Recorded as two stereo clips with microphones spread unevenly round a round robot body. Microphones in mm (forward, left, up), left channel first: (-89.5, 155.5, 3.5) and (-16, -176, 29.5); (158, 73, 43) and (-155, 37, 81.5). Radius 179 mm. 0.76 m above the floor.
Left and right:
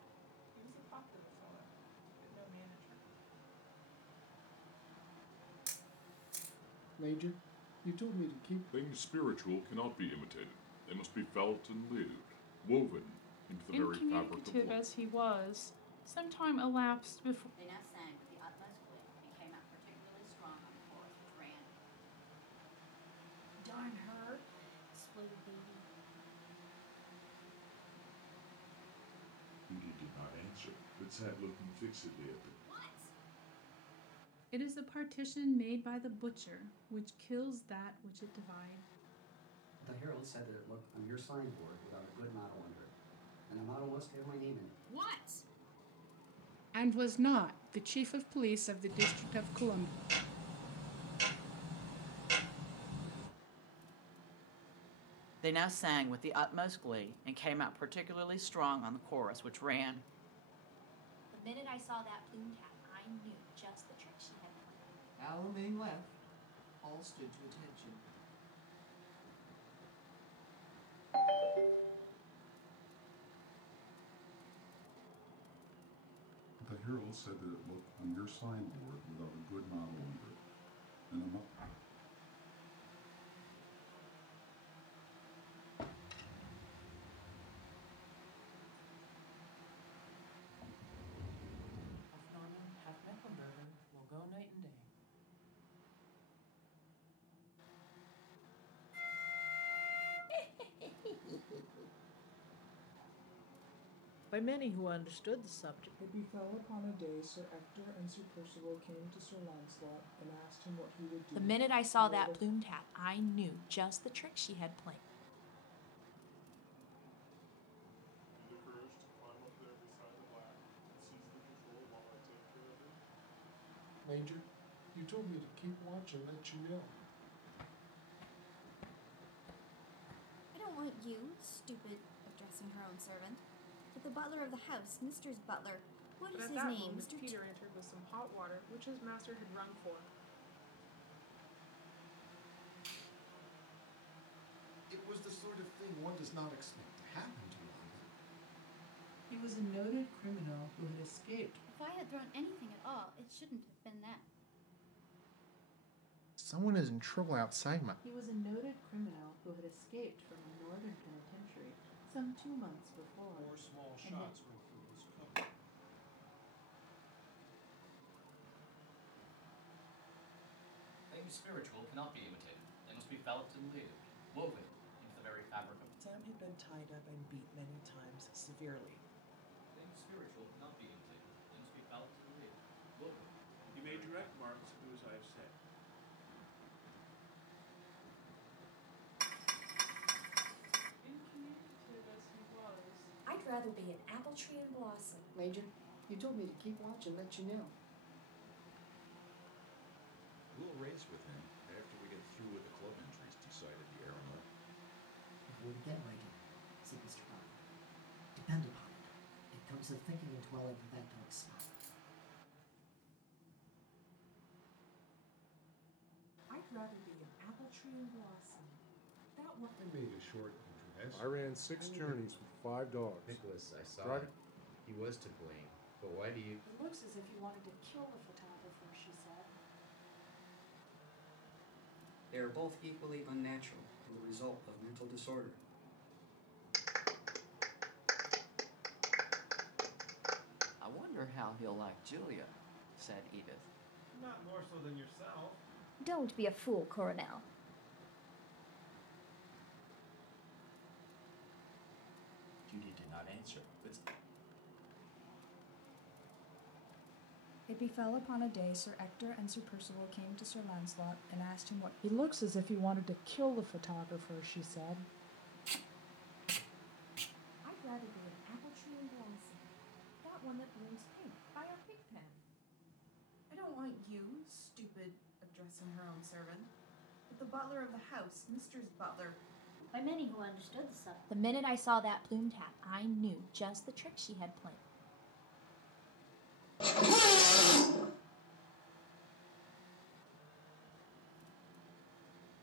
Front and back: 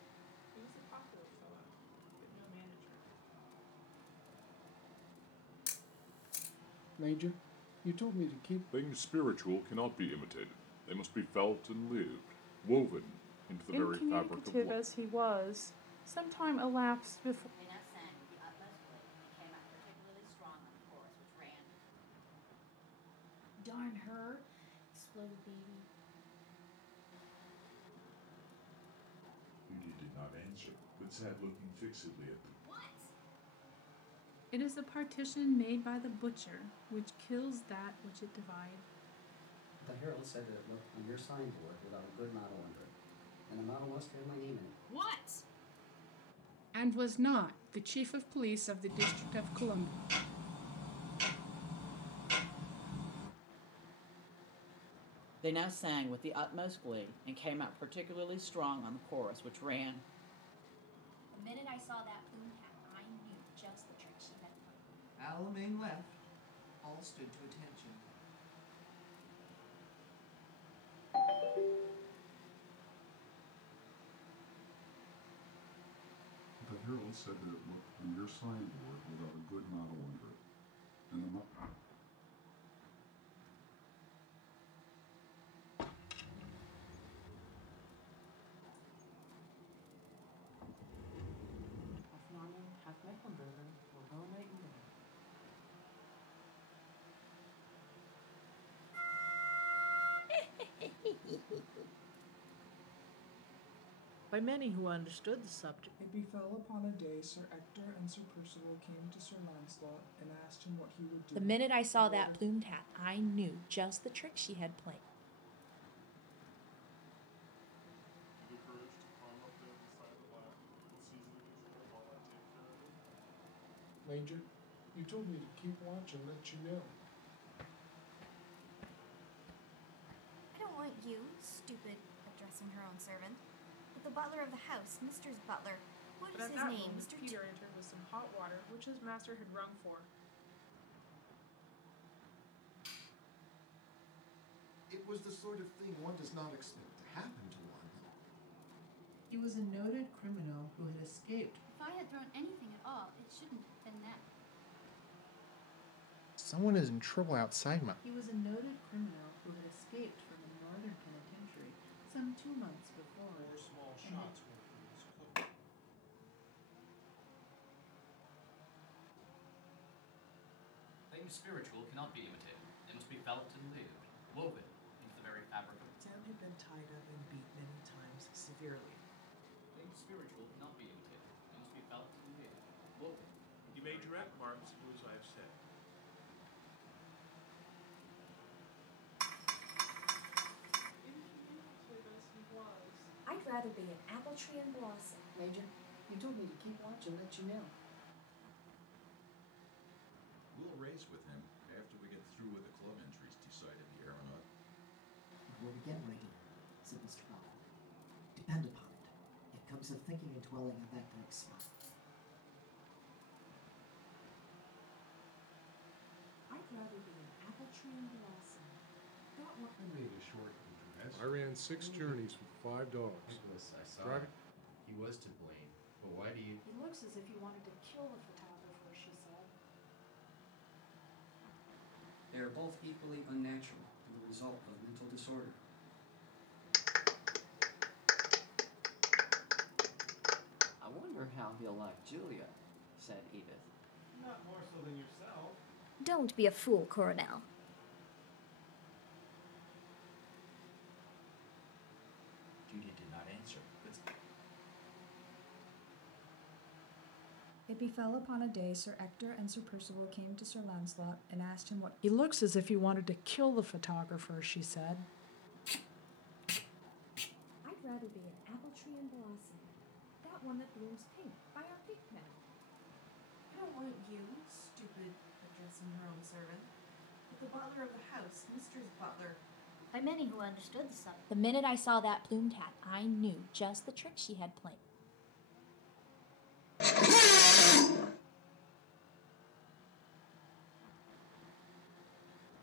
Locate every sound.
0.5 s a woman speaking: 45° right, 3 m
5.7 s a camera shutter: 15° right, 1.9 m
7.0 s a man speaking: 50° left, 0.8 m
8.7 s a man speaking: 75° left, 0.7 m
13.7 s a woman speaking: 100° left, 0.8 m
17.6 s a woman speaking: 95° right, 5.5 m
23.6 s a woman speaking: 55° right, 1.7 m
29.7 s a man speaking: 115° right, 1.7 m
32.6 s a woman speaking: 80° right, 4 m
34.5 s a woman speaking: 20° right, 0.9 m
39.8 s a man speaking: 45° right, 4 m
44.9 s a woman speaking: 30° right, 1.0 m
46.7 s a woman speaking: 130° right, 0.7 m
48.9 s ticking: 125° right, 4 m
55.4 s a woman speaking: 95° right, 0.7 m
61.3 s a woman speaking: 130° right, 2 m
65.2 s a woman speaking: 30° right, 4 m
71.1 s a ringtone: 70° right, 1.3 m
76.6 s a man speaking: 130° right, 3.5 m
81.5 s a whoosh: 80° right, 6 m
85.8 s a drawer: 20° left, 1.0 m
92.1 s a woman speaking: 85° right, 2 m
98.9 s a flute: 85° right, 6 m
100.3 s laughter: 35° left, 0.6 m
104.3 s a woman speaking: 140° left, 0.5 m
106.0 s a woman speaking: 15° right, 1.1 m
111.3 s a woman speaking: 120° left, 0.5 m
118.3 s a man speaking: 90° right, 5.5 m
124.0 s a man speaking: 60° right, 2.5 m
127.6 s footsteps: 80° left, 1.0 m; by 130.4 s 155° right, 1.4 m
130.5 s a woman speaking: 175° left, 0.9 m
136.3 s a woman speaking: 25° right, 1.5 m
142.8 s a finger snap: 85° right, 6 m
144.9 s a man speaking: 135° right, 3 m
149.3 s a woman speaking: 135° right, 3.5 m
151.7 s a woman speaking: 145° right, 1.5 m
156.4 s a man speaking: 25° right, 0.6 m
158.0 s a woman speaking: 20° right, 1.2 m
163.3 s a man speaking: 65° right, 5 m
165.4 s a clap: 40° right, 4 m
171.1 s a man speaking: 50° right, 5 m
176.0 s a woman speaking: 150° right, 1.5 m
179.8 s a man speaking: 20° right, 2.5 m
183.7 s a man speaking: 20° right, 1.7 m
189.2 s a rattle: 145° right, 0.6 m
191.0 s a woman speaking: 50° right, 3.5 m
193.3 s a woman speaking: 80° right, 3 m
195.3 s a man speaking: 115° right, 1.9 m
200.5 s a man speaking: 140° right, 2.5 m
205.5 s a man speaking: 80° right, 6 m
211.6 s a dropped coin: 75° right, 5.5 m
216.5 s a woman speaking: 70° right, 5 m
219.8 s a man speaking: 135° right, 2 m
221.1 s a man speaking: 170° left, 0.8 m
223.3 s a man speaking: 140° right, 3 m
226.7 s a woman speaking: 85° right, 6 m
232.3 s a man speaking: 115° right, 4 m
236.7 s a clap: 5° left, 0.6 m
240.8 s a woman speaking: 100° right, 1.1 m
244.1 s a man speaking: 130° right, 2.5 m
246.0 s a woman speaking: 20° left, 0.6 m
252.7 s a man speaking: 60° right, 3 m
254.1 s a clap: 50° right, 3 m
257.7 s a woman speaking: 140° left, 0.7 m
262.0 s a woman speaking: 5° left, 0.6 m
265.7 s tape being pulled: 40° right, 1.0 m
267.6 s a woman speaking: 40° right, 0.9 m
273.5 s a woman speaking: 130° right, 3 m
279.9 s a woman speaking: straight ahead, 1.7 m
281.3 s a woman speaking: 5° right, 0.6 m
286.8 s a scream: 35° left, 1.3 m